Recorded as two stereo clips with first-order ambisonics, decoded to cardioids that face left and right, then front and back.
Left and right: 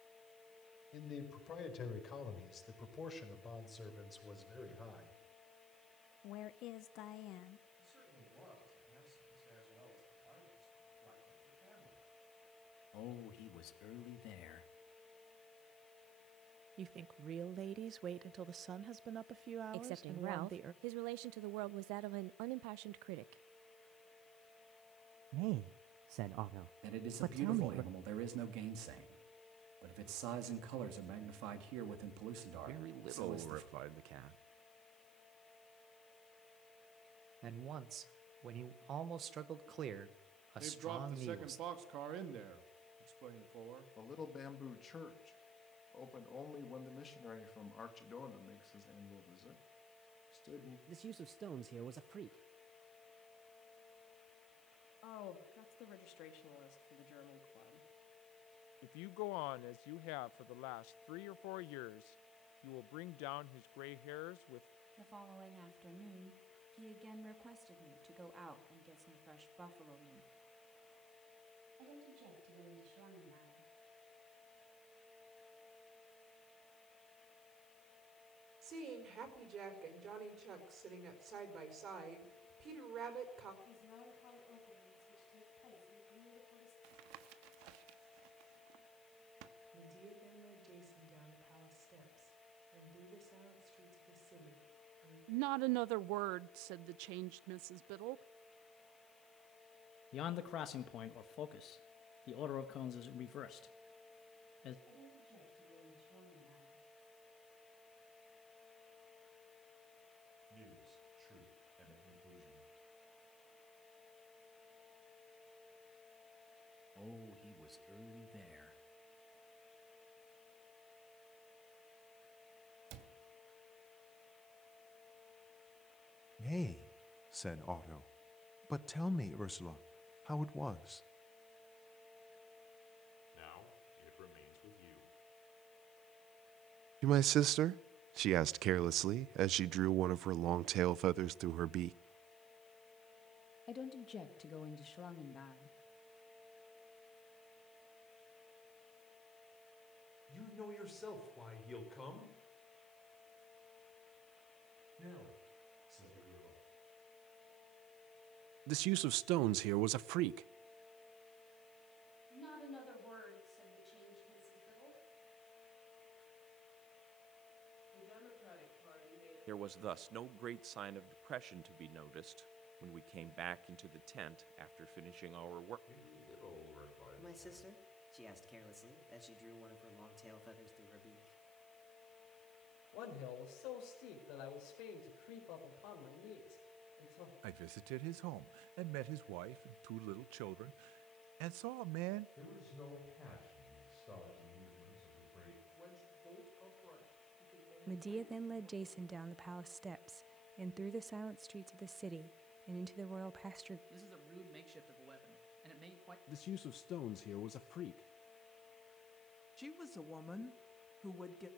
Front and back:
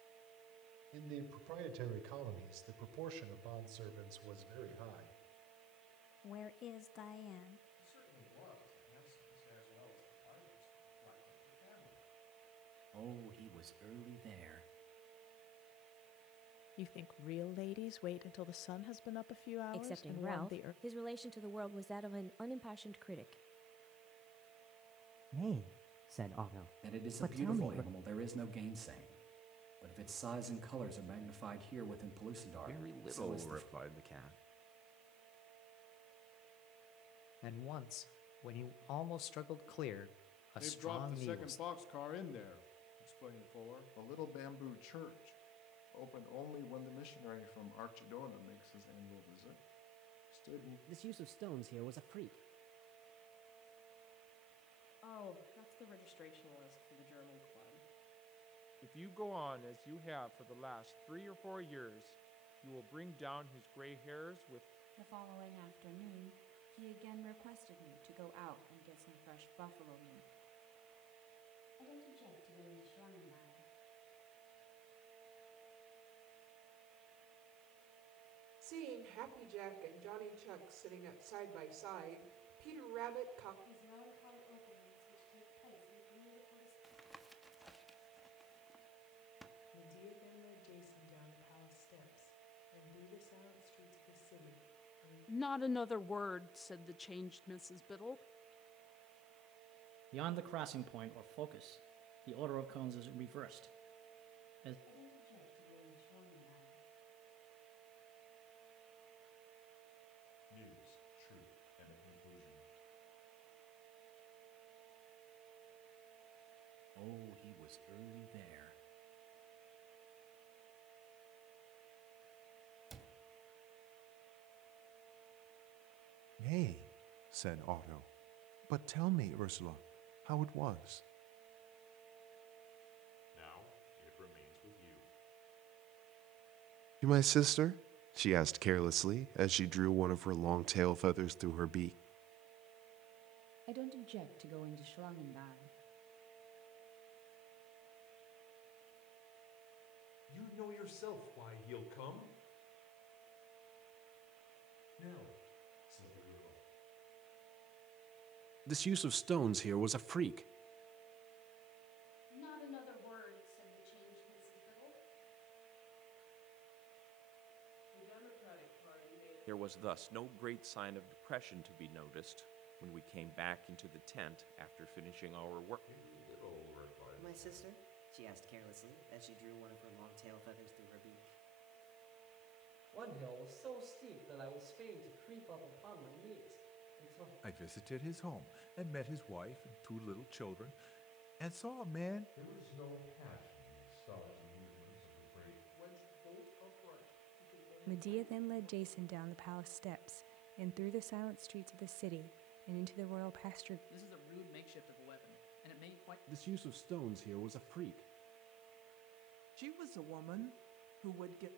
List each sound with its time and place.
0.9 s a man speaking: 145° left, 5.5 m; by 5.2 s straight behind, 4.5 m
6.2 s a woman speaking: 50° left, 1.3 m
7.8 s a man speaking: 10° right, 8.5 m
12.9 s a man speaking: 125° left, 2.5 m
16.8 s a woman speaking: 35° right, 0.6 m
19.7 s a woman speaking: 95° right, 0.6 m
25.3 s a man speaking: 110° right, 0.5 m
26.8 s a man speaking: 115° right, 3 m
32.7 s a man speaking: 105° right, 1.1 m
37.4 s a man speaking: 35° right, 1.3 m
40.6 s a man speaking: 45° right, 1.9 m
44.0 s a man speaking: 20° left, 2.5 m
50.9 s a man speaking: 150° right, 0.7 m
55.0 s a woman speaking: 55° left, 2.5 m
58.8 s a woman speaking: 90° left, 0.6 m
65.0 s a woman speaking: 165° right, 2.5 m
71.8 s a woman speaking: 55° right, 8.5 m
78.6 s a woman speaking: 145° right, 4.5 m
83.7 s a woman speaking: 35° left, 9.5 m
86.8 s tapping: 95° right, 1.4 m
89.7 s a woman speaking: 25° right, 5.5 m
95.3 s a woman speaking: 80° right, 0.5 m
100.1 s a man speaking: 140° left, 1.2 m
104.9 s a woman speaking: 10° right, 10 m
110.5 s a man speaking: 15° right, 5 m
117.0 s a man speaking: straight behind, 2.0 m
122.9 s a cupboard door: 105° right, 2 m
126.4 s a man speaking: 175° left, 0.8 m
133.3 s a man speaking: 60° left, 3 m
137.0 s a man speaking: 135° right, 0.6 m
143.7 s a woman speaking: 160° left, 2 m
150.3 s a man speaking: 10° left, 4.5 m
155.0 s a man speaking: 10° right, 9.5 m
158.7 s a man speaking: 115° right, 0.7 m
162.3 s a woman speaking: straight ahead, 9.5 m
167.9 s a woman speaking: 20° left, 8 m
169.5 s a man speaking: 145° right, 0.7 m
175.9 s a man speaking: 15° left, 5.5 m
177.2 s a man speaking: 175° left, 3 m
182.9 s a man speaking: 115° left, 4.5 m
187.4 s a man speaking: 85° right, 0.7 m
192.4 s a man speaking: 10° left, 7.5 m
195.7 s a woman speaking: 5° left, 6.5 m
197.9 s a woman speaking: 165° right, 0.7 m
203.9 s a man speaking: 15° right, 2.5 m
206.3 s a man speaking: 145° left, 0.7 m
209.6 s a woman speaking: 175° left, 1.6 m